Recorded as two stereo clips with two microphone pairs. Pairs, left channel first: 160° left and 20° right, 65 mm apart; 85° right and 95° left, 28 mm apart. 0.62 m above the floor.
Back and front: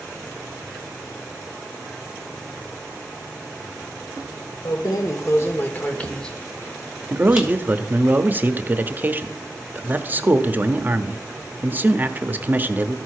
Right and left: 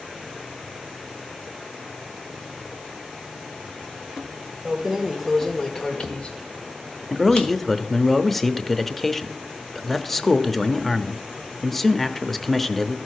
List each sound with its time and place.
4.7 s keys jangling: 165° left, 1.5 m; by 7.5 s 105° right, 2.5 m
7.1 s a man speaking: 15° right, 0.7 m